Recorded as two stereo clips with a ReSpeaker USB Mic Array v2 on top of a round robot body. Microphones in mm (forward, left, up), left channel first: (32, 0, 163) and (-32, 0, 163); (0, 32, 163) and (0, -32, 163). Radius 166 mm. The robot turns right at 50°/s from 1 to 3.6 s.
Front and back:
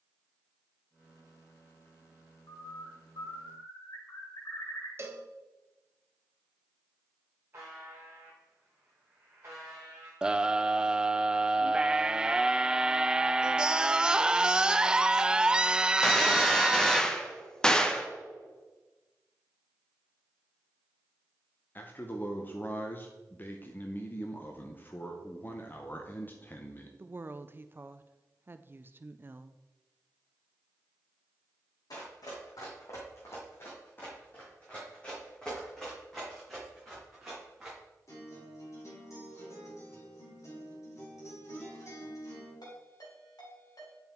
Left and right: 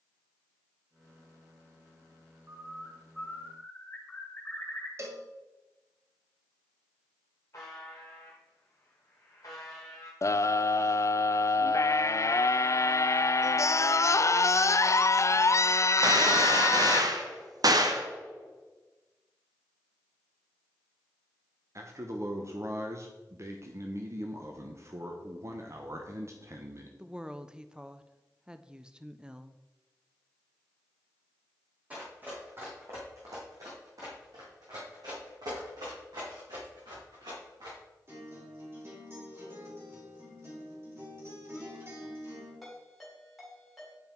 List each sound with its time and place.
2.5 s a bird: 35° right, 3 m; by 4.9 s 20° left, 3 m
5.0 s a cowbell: 130° right, 1.2 m
7.5 s a buzzer: 130° left, 0.7 m
10.2 s a scream: 105° left, 0.5 m
16.0 s a gunshot: 80° right, 0.9 m
21.8 s a man speaking: 55° right, 1.0 m
27.0 s a woman speaking: 160° right, 0.6 m
31.9 s running footsteps: 20° right, 2.5 m; by 37.8 s 95° right, 4.5 m
38.1 s a guitar: 40° right, 3.5 m
42.6 s a ringtone: straight ahead, 3 m